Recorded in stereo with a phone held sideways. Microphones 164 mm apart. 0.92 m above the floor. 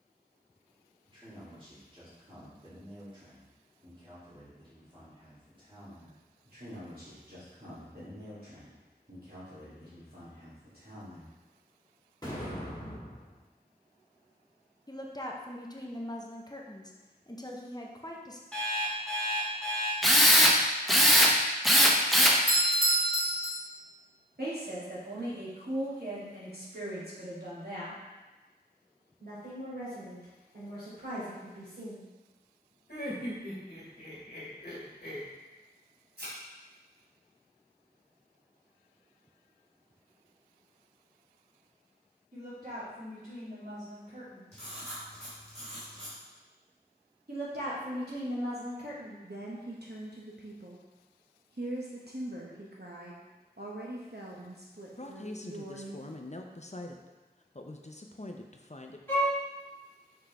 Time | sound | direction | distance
1.1 | a man speaking | 30° right (ahead or behind) | 3 m
6.5 | a man speaking | 65° right (ahead or behind) | 2.5 m
12.2 | an explosion | 20° left (ahead or behind) | 1.9 m
14.9 | a woman speaking | 20° left (ahead or behind) | 0.7 m
18.5 | an alarm clock | 5° left (ahead or behind) | 2.5 m
20.0 | a drill | centre (ahead or behind) | 0.7 m
22.5 | a doorbell | 40° left (ahead or behind) | 1.4 m
24.4 | a woman speaking | 70° right (ahead or behind) | 2 m
29.2 | a woman speaking | 85° right | 3 m
32.9 | laughter | 65° left (ahead or behind) | 2 m
36.2 | a thud | 70° right (ahead or behind) | 2 m
42.3 | a woman speaking | 55° right (ahead or behind) | 2.5 m
44.5 | writing | 40° right (ahead or behind) | 1.8 m
47.3 | a woman speaking | 70° right (ahead or behind) | 2.5 m
49.2 | a woman speaking | 75° right (ahead or behind) | 0.7 m
55.0 | a woman speaking | 40° left (ahead or behind) | 0.5 m
59.1 | a violin | 15° left (ahead or behind) | 1.7 m